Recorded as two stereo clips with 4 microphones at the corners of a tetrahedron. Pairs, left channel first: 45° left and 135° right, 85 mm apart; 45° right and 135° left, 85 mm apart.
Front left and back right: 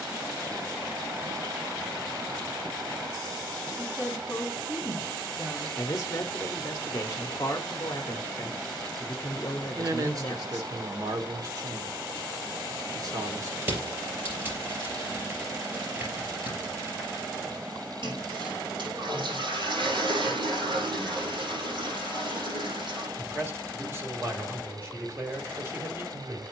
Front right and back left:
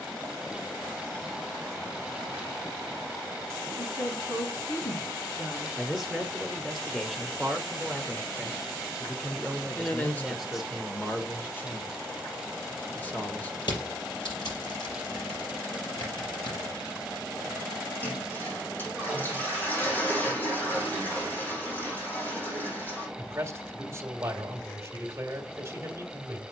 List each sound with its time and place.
3.7 s a woman speaking: 75° right, 3.5 m
5.8 s a man speaking: 40° left, 0.8 m
9.8 s a man speaking: 105° right, 1.1 m
13.6 s crushing: 70° right, 3.5 m
18.0 s a toilet flushing: 110° right, 3.5 m
23.2 s a man speaking: 175° left, 1.6 m